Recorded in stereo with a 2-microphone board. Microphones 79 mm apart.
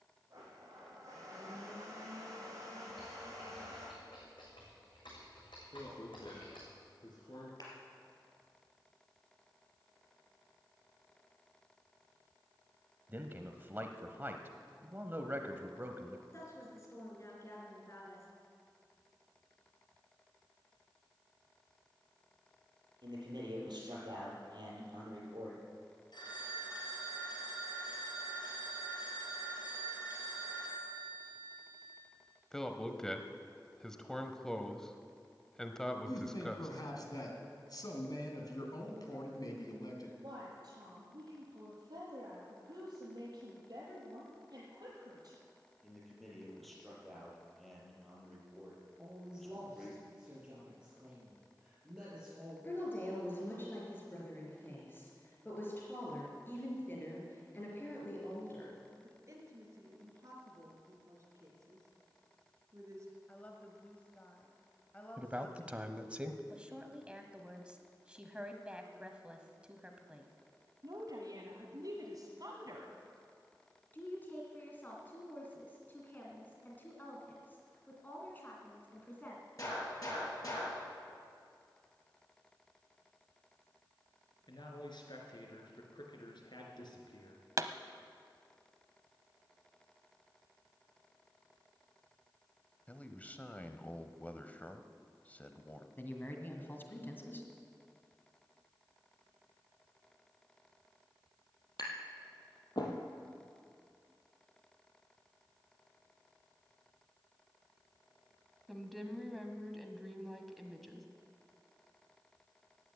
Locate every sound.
0.3 s a blender: 40° right (ahead or behind), 5 m
2.9 s typing on a keyboard: 85° left, 7.5 m
5.7 s a man speaking: 65° left (ahead or behind), 3 m
7.6 s a clap: 55° left (ahead or behind), 4 m
13.1 s a man speaking: 25° right (ahead or behind), 1.0 m
16.3 s a woman speaking: 40° left (ahead or behind), 4 m
23.0 s a man speaking: 60° right (ahead or behind), 7 m
26.1 s a phone ringing: 65° left (ahead or behind), 3 m
32.5 s a man speaking: 5° left (ahead or behind), 1.0 m
36.1 s a man speaking: 55° left (ahead or behind), 2.5 m
40.2 s a woman speaking: 50° right (ahead or behind), 8 m
45.8 s a man speaking: 5° left (ahead or behind), 5 m
49.0 s a man speaking: 10° right (ahead or behind), 5.5 m
52.6 s a woman speaking: 30° left (ahead or behind), 5 m
59.0 s a woman speaking: 40° right (ahead or behind), 3.5 m
63.3 s a woman speaking: 20° left (ahead or behind), 1.6 m
65.2 s a man speaking: 15° right (ahead or behind), 1.0 m
66.5 s a woman speaking: 15° right (ahead or behind), 1.4 m
70.8 s a woman speaking: 55° right (ahead or behind), 1.7 m
73.9 s a woman speaking: 25° left (ahead or behind), 2.5 m
79.6 s a gunshot: 45° left (ahead or behind), 6 m
84.5 s a man speaking: 70° left (ahead or behind), 3 m
87.6 s a pop: 45° right (ahead or behind), 0.7 m
92.9 s a man speaking: 20° left (ahead or behind), 0.9 m
96.0 s a man speaking: 25° left (ahead or behind), 2 m
101.8 s tapping: 60° left (ahead or behind), 2.5 m
108.7 s a woman speaking: centre (ahead or behind), 1.7 m